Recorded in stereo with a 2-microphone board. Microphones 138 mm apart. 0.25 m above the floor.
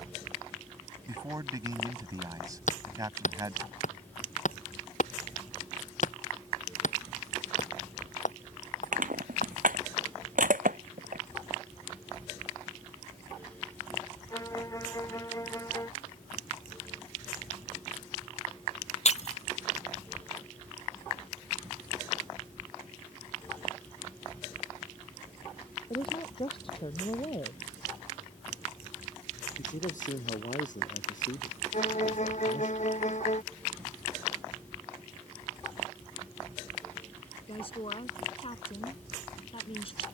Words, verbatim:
Before digging into the ice, the captain had to It is not just to turn him away. You should have seen how wisely I proceeded. Guess what, Captain? That means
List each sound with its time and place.
1.1 s a man speaking: 25° right (ahead or behind)
2.7 s hammering: 65° left (ahead or behind)
8.9 s crushing: 80° right
14.3 s a violin: 25° left (ahead or behind)
19.1 s breaking glass: 55° left (ahead or behind)
25.9 s a woman speaking: 40° left (ahead or behind)
29.6 s a man speaking: 70° left (ahead or behind)
31.7 s a violin: 60° left (ahead or behind)
37.5 s a woman speaking: 45° left (ahead or behind)